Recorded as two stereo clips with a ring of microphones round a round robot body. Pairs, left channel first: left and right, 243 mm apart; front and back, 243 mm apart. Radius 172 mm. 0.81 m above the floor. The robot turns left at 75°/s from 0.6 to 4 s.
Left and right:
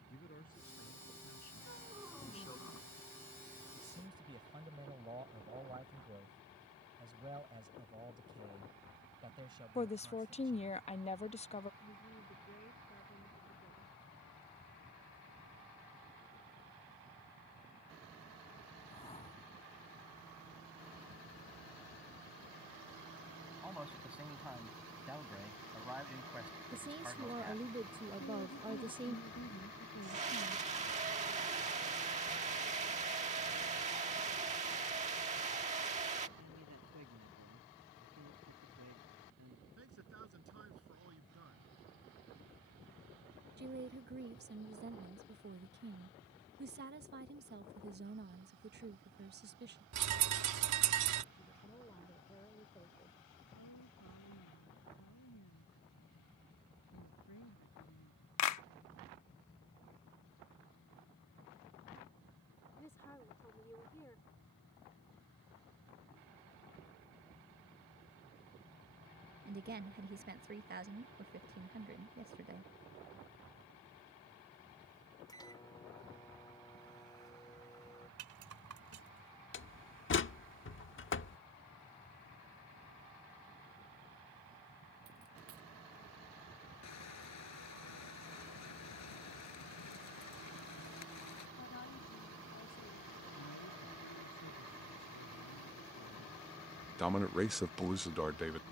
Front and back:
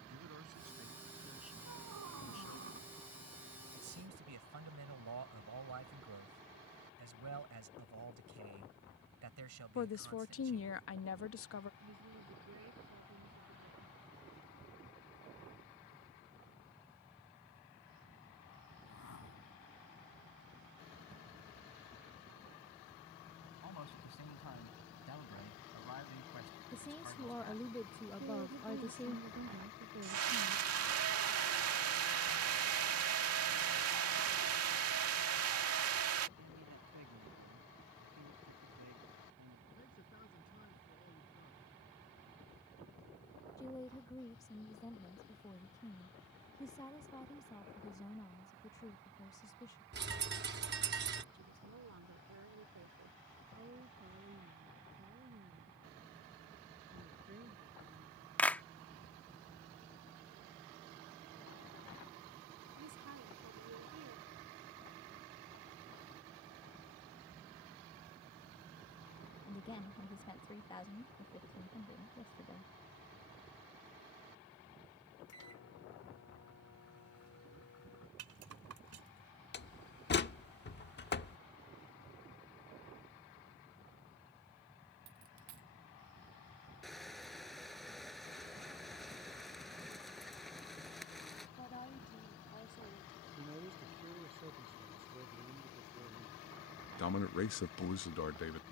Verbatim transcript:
David R sixteen definition of Michelle Cooper. It seems to be a fundamental law of all life and growth, as well as of all decay, that there shall be. For this fourteen year, I never discovered. Almost at the same time, Delbray arrived in quest of the saints who are alluded to above are the same. Thanks a thousand times for all you've done. She laid her griefs and resentments before the king, who satisfied himself with his own eyes of the truth of her suspicion. And again, he spent three thousand or fifteen hundred yesterday. What are you doing? Dominant race of Pellucidar, David.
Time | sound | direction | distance
0.1 | a man speaking | 160° left | ?
1.6 | a squeak | 140° right | ?
3.7 | a man speaking | 145° right | ?
9.8 | a woman speaking | 25° left | ?
11.8 | a woman speaking | 160° left | ?
18.7 | a whoosh | 25° left | ?
23.6 | a man speaking | 5° right | ?
26.7 | a woman speaking | 70° right | ?
28.2 | a woman speaking | 150° left | ?
30.0 | a scream | 155° right | ?
36.4 | a man speaking | 140° right | ?
39.8 | a man speaking | 70° right | ?
43.6 | a woman speaking | 75° right | ?
49.9 | a bird | 120° right | ?
51.3 | a woman speaking | 170° left | ?
53.5 | a woman speaking | 130° left | ?
58.4 | a clap | 85° left | ?
62.8 | a woman speaking | 170° left | ?
69.5 | a woman speaking | 65° right | ?
75.3 | a microwave | 15° left | ?
78.2 | a rattle | 135° right | ?
79.5 | a door slam | 50° left | ?
85.1 | a dropped coin | 145° right | ?
86.8 | crushing | 90° left | ?
91.6 | a woman speaking | 60° left | ?
93.4 | a man speaking | 115° left | ?
97.0 | a man speaking | straight ahead | ?